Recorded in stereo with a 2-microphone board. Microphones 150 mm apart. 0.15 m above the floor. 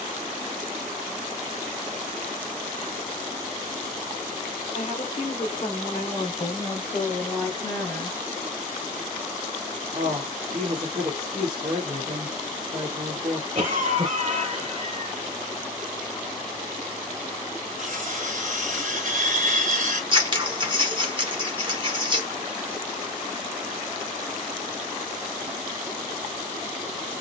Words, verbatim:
I have a few with someone I want to, and I'm still in life now. Well, he was a good excuse for everything. Like my girlfriend.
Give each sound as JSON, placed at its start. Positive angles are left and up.
{"t": 4.8, "sound": "a woman speaking", "side_deg": 60, "distance_m": 2.5}
{"t": 9.9, "sound": "a woman speaking", "side_deg": -30, "distance_m": 1.8}
{"t": 13.6, "sound": "a cough", "side_deg": -40, "distance_m": 2.0}
{"t": 17.8, "sound": "cutlery clinking", "side_deg": -60, "distance_m": 1.4}
{"t": 20.1, "sound": "scissors", "side_deg": -35, "distance_m": 1.6}